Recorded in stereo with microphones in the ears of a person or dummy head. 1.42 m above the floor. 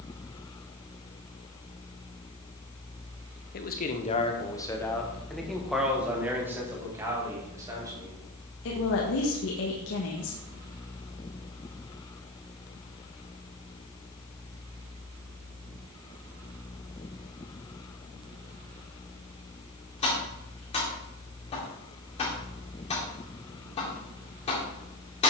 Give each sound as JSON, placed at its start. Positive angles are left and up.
{"t": 3.5, "sound": "a man speaking", "side_deg": 50, "distance_m": 1.0}
{"t": 8.7, "sound": "a woman speaking", "side_deg": 70, "distance_m": 1.2}
{"t": 20.0, "sound": "tapping", "side_deg": 30, "distance_m": 2.0}